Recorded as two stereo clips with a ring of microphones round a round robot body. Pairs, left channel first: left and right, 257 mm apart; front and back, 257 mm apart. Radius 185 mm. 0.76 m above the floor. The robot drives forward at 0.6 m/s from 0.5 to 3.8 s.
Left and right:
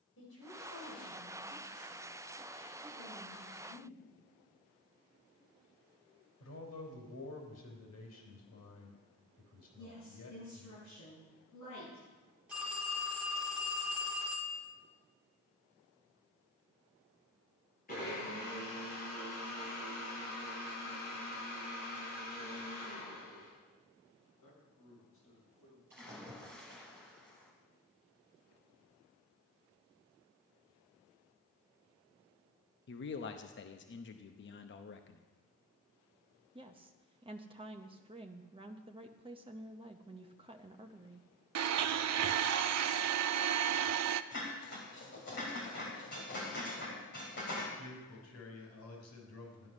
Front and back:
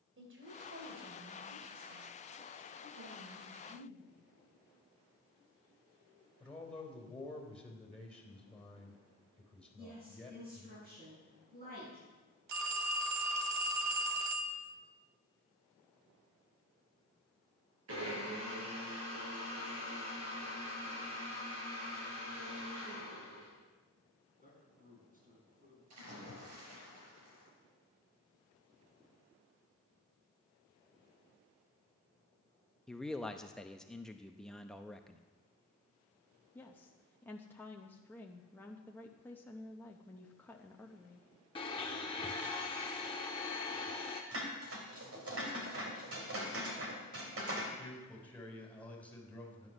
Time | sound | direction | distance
0.2 | a woman speaking | 145° left | 4 m
6.4 | a man speaking | 85° left | 3.5 m
9.8 | a woman speaking | 130° left | 7.5 m
12.5 | a phone ringing | 175° right | 1.2 m
17.9 | a blender | 160° left | 6.5 m
24.4 | a man speaking | 125° left | 6.5 m
25.9 | a splash | 150° right | 5.5 m
32.9 | a man speaking | 85° left | 0.8 m
36.5 | a woman speaking | 70° right | 0.8 m
41.5 | a blender | 75° right | 0.5 m
44.3 | dishes clattering | 150° left | 3 m
47.8 | a man speaking | 85° left | 4 m